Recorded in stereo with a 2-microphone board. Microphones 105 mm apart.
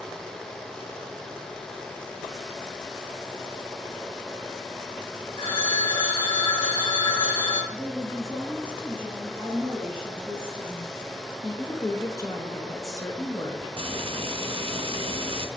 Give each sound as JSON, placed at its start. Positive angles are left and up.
{"t": 5.4, "sound": "a phone ringing", "side_deg": 55, "distance_m": 2.0}
{"t": 7.7, "sound": "a woman speaking", "side_deg": -10, "distance_m": 3.0}
{"t": 11.4, "sound": "a woman speaking", "side_deg": 30, "distance_m": 0.9}
{"t": 13.8, "sound": "frying", "side_deg": -60, "distance_m": 0.6}